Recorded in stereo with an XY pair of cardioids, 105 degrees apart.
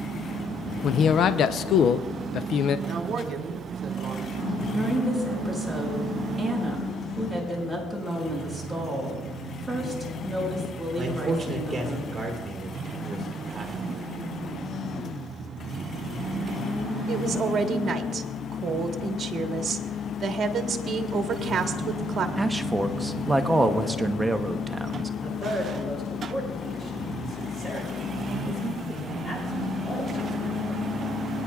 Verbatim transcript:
When he arrived at school, a few minutes... Now, Morgan, said Marge. During this episode, Anna, who had been left alone in the stall, first noticed William. My unfortunate guess of the guard's name was happening. It was already night, cold and cheerless, the heavens being overcast with clouds. Ash Forks, like all western railroad towns. The third and most important condition, sincerity.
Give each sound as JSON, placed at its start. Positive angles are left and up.
{"t": 0.8, "sound": "a man speaking", "azimuth_deg": 60, "distance_m": 0.5}
{"t": 2.9, "sound": "a man speaking", "azimuth_deg": -65, "distance_m": 1.4}
{"t": 4.7, "sound": "a woman speaking", "azimuth_deg": 5, "distance_m": 5.5}
{"t": 11.0, "sound": "a man speaking", "azimuth_deg": -20, "distance_m": 3.0}
{"t": 17.1, "sound": "a woman speaking", "azimuth_deg": -50, "distance_m": 1.3}
{"t": 22.4, "sound": "a man speaking", "azimuth_deg": -15, "distance_m": 0.7}
{"t": 25.2, "sound": "a man speaking", "azimuth_deg": 30, "distance_m": 3.0}